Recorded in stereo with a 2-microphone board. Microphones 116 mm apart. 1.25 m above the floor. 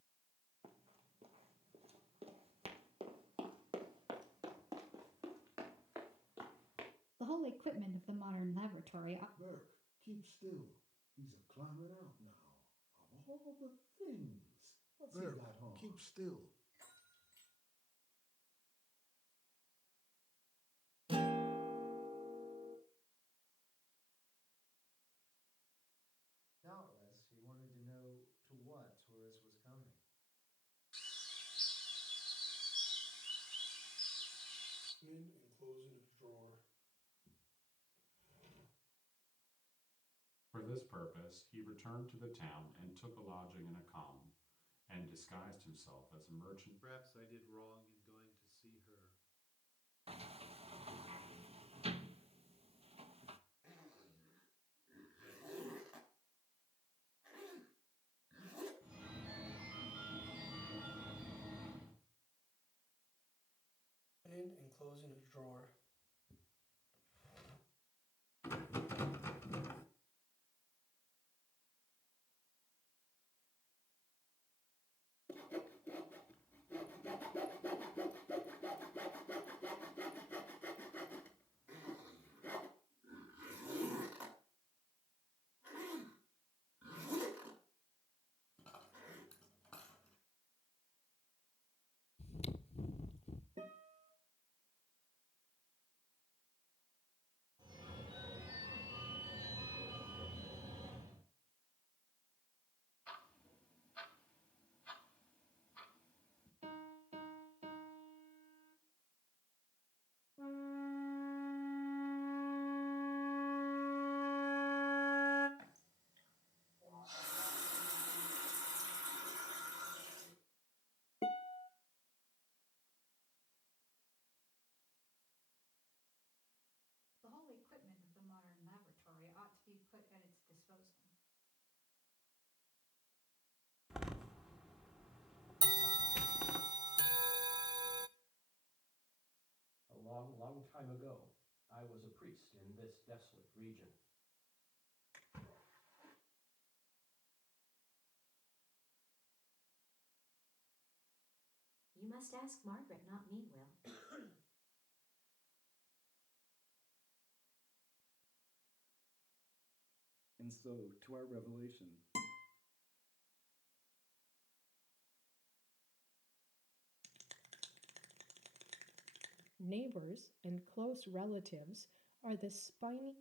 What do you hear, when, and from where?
0.6 s running footsteps: 55° right (ahead or behind), 3 m; by 6.9 s 20° right (ahead or behind), 4.5 m
7.2 s a woman speaking: 65° right (ahead or behind), 1.1 m
9.4 s a man speaking: 70° right (ahead or behind), 3 m
15.1 s a man speaking: 5° right (ahead or behind), 2.5 m
16.7 s a bell: 25° right (ahead or behind), 7.5 m
21.1 s a guitar: 50° right (ahead or behind), 1.9 m
26.6 s a man speaking: 25° right (ahead or behind), 8 m
30.9 s a bird: centre (ahead or behind), 6.5 m
35.0 s a drawer: 80° right, 3 m
40.5 s a man speaking: 5° right (ahead or behind), 7.5 m
46.8 s a man speaking: 5° left (ahead or behind), 5 m
50.1 s a sliding door: 60° right (ahead or behind), 1.0 m
53.6 s a zipper: 10° right (ahead or behind), 6.5 m
58.8 s a phone ringing: 10° right (ahead or behind), 8 m
64.2 s a drawer: 5° left (ahead or behind), 2.5 m
68.4 s a rattle: 20° left (ahead or behind), 1.9 m
75.3 s sawing: 15° left (ahead or behind), 3 m
81.7 s a zipper: 15° right (ahead or behind), 8.5 m
88.6 s a dropped coin: 10° left (ahead or behind), 5.5 m
92.2 s chewing: 65° left (ahead or behind), 0.5 m
93.6 s a guitar: 80° right, 3 m
97.6 s a phone ringing: 40° right (ahead or behind), 3.5 m
103.1 s ticking: 10° left (ahead or behind), 2.0 m
106.6 s a piano: 70° right (ahead or behind), 1.3 m
110.4 s a flute: 20° left (ahead or behind), 1.2 m
115.6 s a running tap: 30° right (ahead or behind), 5.5 m
121.2 s a guitar: 60° left (ahead or behind), 0.6 m
127.2 s a woman speaking: 20° right (ahead or behind), 7 m
133.9 s a door slam: 5° right (ahead or behind), 1.7 m
135.6 s a bell: 35° right (ahead or behind), 0.6 m
139.9 s a man speaking: 25° right (ahead or behind), 6.5 m
145.1 s a splash: 15° right (ahead or behind), 8.5 m
151.9 s a woman speaking: 15° right (ahead or behind), 6.5 m
153.8 s a cough: 10° right (ahead or behind), 5.5 m
160.4 s a man speaking: 20° right (ahead or behind), 1.8 m
162.2 s a guitar: 70° right (ahead or behind), 2 m
167.0 s a finger snap: 70° right (ahead or behind), 1.0 m
169.6 s a woman speaking: 80° right, 1.0 m